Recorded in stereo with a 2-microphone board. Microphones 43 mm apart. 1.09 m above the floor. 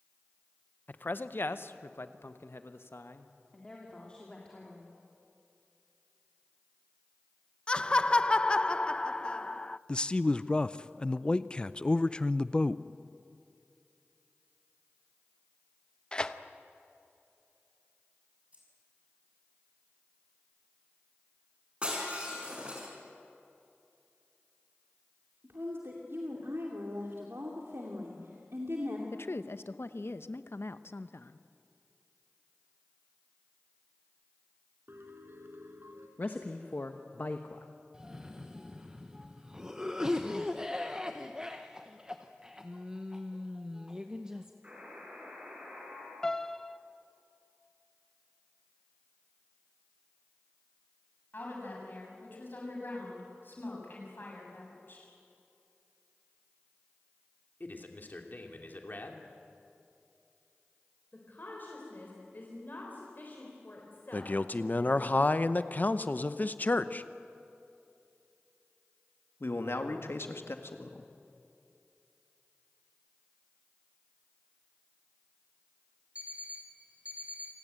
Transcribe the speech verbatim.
At present, yes, replied the Pumpkinhead with a sigh. And therewithal she wept heartily. The sea was rough, and the Whitecaps overturned the boat. Suppose that you and I were left of all the family, and didn't have... The truth as to what he is may come out sometime. Recipe for Baiqua. mm, you can just... Out of that air, which was underground, smoke and fire belched. It isn't Mister Damon, is it, Rad? The consciousness is not sufficient for itself. The guilty men are high in the councils of this church. We will now retrace our steps a little.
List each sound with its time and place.
0.9 s a man speaking: 40° left (ahead or behind), 0.9 m; by 3.3 s 65° left (ahead or behind), 1.8 m
3.5 s a woman speaking: 20° left (ahead or behind), 3 m
7.7 s laughter: 20° left (ahead or behind), 0.5 m
9.9 s a man speaking: 20° left (ahead or behind), 0.5 m
16.1 s tearing paper: 20° left (ahead or behind), 0.8 m
18.5 s keys jangling: 35° right (ahead or behind), 6.5 m
21.8 s breaking glass: 25° right (ahead or behind), 6 m
25.4 s a woman speaking: 70° right (ahead or behind), 2.5 m
29.1 s a woman speaking: 65° left (ahead or behind), 0.9 m
34.9 s a piano: 60° right (ahead or behind), 3.5 m
36.2 s a man speaking: 50° left (ahead or behind), 1.2 m
37.9 s a cough: 15° right (ahead or behind), 0.9 m
44.6 s a buzzer: 35° right (ahead or behind), 8 m
46.2 s a piano: 10° left (ahead or behind), 0.7 m
51.3 s a woman speaking: 50° left (ahead or behind), 7 m
57.6 s a man speaking: 45° left (ahead or behind), 3 m
61.1 s a woman speaking: 50° left (ahead or behind), 4 m
64.1 s a man speaking: 40° left (ahead or behind), 0.9 m
69.4 s a man speaking: 65° left (ahead or behind), 1.9 m
76.2 s an alarm clock: 25° right (ahead or behind), 3.5 m